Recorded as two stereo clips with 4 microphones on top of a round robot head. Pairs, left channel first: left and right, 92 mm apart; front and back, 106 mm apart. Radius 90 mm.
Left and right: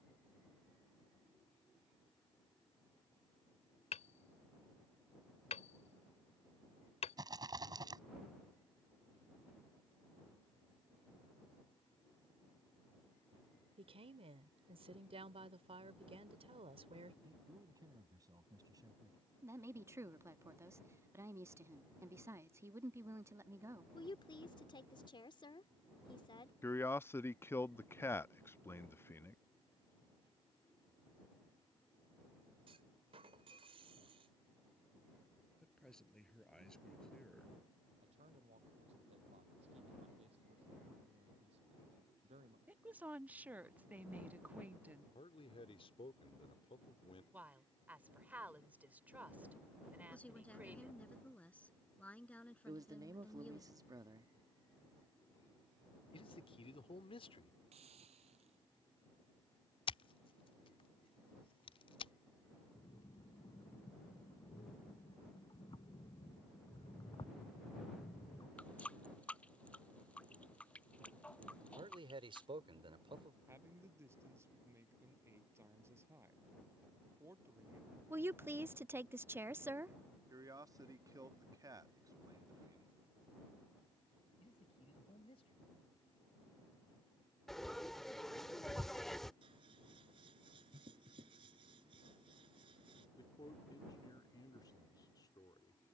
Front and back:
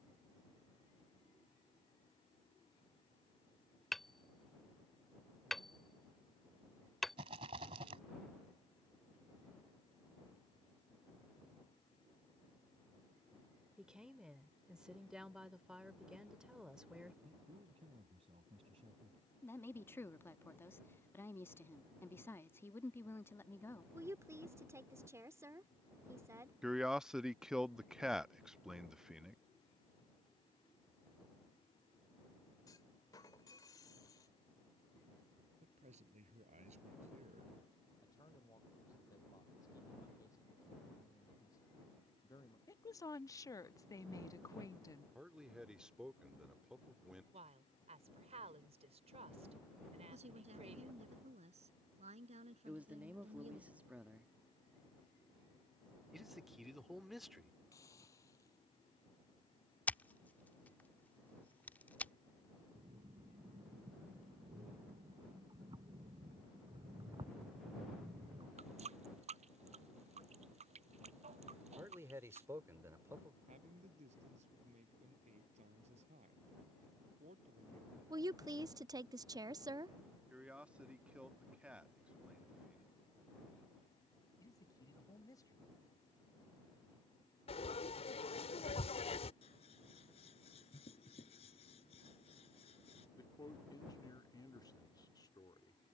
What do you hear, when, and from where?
3.9 s hammering: 85° left
7.2 s a rattle: 135° right
13.8 s a woman speaking: 100° right
17.2 s a man speaking: 140° right
19.4 s a woman speaking: 55° right
23.9 s a woman speaking: 115° left
26.6 s a man speaking: 100° left
32.7 s a clunk: 60° right
35.6 s a man speaking: 175° left
38.0 s a man speaking: 65° right
42.7 s a woman speaking: 30° right
45.1 s a man speaking: 95° left
47.3 s a woman speaking: 165° right
50.1 s a woman speaking: 165° left
52.6 s a man speaking: 110° right
56.1 s a man speaking: 90° left
57.7 s a hiss: 70° right
59.9 s scissors: 75° left
62.8 s breathing: 135° left
68.6 s a running tap: 165° left
71.8 s a man speaking: 115° right
73.5 s a man speaking: 155° right
78.1 s a woman speaking: 150° right
80.3 s a man speaking: 110° right
84.4 s a man speaking: 55° left
87.5 s frying: straight ahead
89.4 s scissors: 45° right
93.2 s a man speaking: 45° left